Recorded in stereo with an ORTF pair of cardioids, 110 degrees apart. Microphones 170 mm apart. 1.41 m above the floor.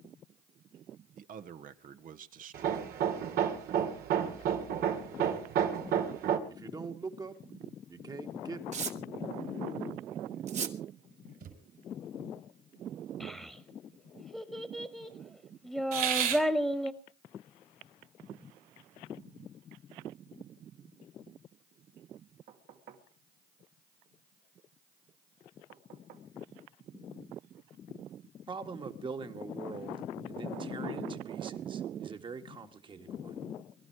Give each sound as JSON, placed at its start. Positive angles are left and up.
{"t": 1.2, "sound": "a man speaking", "azimuth_deg": -55, "distance_m": 1.3}
{"t": 2.5, "sound": "hammering", "azimuth_deg": -70, "distance_m": 2.5}
{"t": 6.5, "sound": "a man speaking", "azimuth_deg": -20, "distance_m": 1.6}
{"t": 8.7, "sound": "tearing paper", "azimuth_deg": -45, "distance_m": 1.8}
{"t": 11.4, "sound": "a thud", "azimuth_deg": -60, "distance_m": 5.0}
{"t": 13.2, "sound": "a child speaking", "azimuth_deg": 0, "distance_m": 1.6}
{"t": 15.9, "sound": "a hiss", "azimuth_deg": -60, "distance_m": 4.0}
{"t": 22.5, "sound": "knocking", "azimuth_deg": -65, "distance_m": 3.0}
{"t": 28.5, "sound": "a man speaking", "azimuth_deg": -30, "distance_m": 1.8}